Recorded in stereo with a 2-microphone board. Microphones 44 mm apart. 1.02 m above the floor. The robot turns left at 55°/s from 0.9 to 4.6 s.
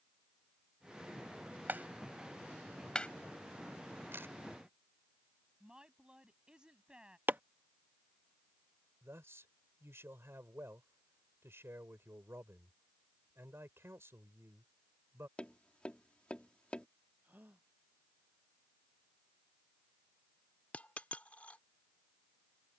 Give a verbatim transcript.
My blood isn't bad. Thus you shall have wealth to share with your Robin, and I counsel you, but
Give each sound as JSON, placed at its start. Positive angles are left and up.
{"t": 1.7, "sound": "a clap", "side_deg": -50}
{"t": 4.1, "sound": "a camera shutter", "side_deg": -60}
{"t": 5.6, "sound": "a woman speaking", "side_deg": -20}
{"t": 7.3, "sound": "chopping", "side_deg": -50}
{"t": 9.0, "sound": "a man speaking", "side_deg": -80}
{"t": 15.4, "sound": "tapping", "side_deg": 30}
{"t": 17.2, "sound": "a gasp", "side_deg": -45}
{"t": 20.7, "sound": "a dropped coin", "side_deg": 35}